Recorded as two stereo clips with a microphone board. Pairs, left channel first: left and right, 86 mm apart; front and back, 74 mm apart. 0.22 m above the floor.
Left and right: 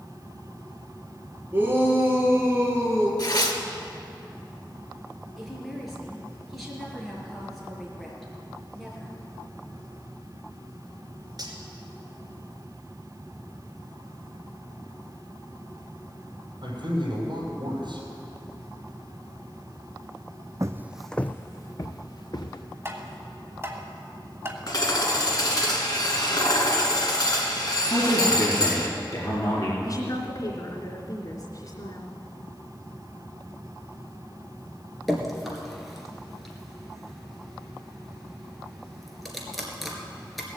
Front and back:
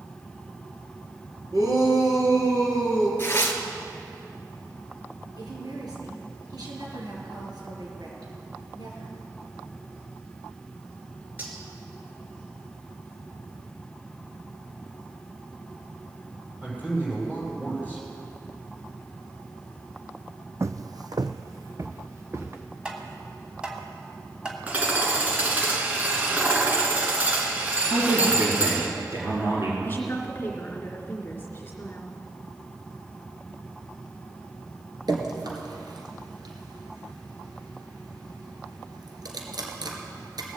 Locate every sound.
1.5 s a shout: 155° right, 3 m
3.2 s tearing paper: 55° left, 1.6 m
5.4 s a woman speaking: straight behind, 4 m
11.4 s cutlery clinking: 115° right, 2.5 m
16.6 s a man speaking: 110° right, 5 m
20.6 s footsteps: 130° right, 0.5 m; by 22.6 s 125° left, 1.7 m
22.9 s tapping: 115° right, 1.6 m
24.7 s hammering: 120° left, 2.5 m
27.9 s a man speaking: 135° left, 4.5 m
29.8 s a woman speaking: 60° left, 3 m
35.1 s dripping: straight behind, 2 m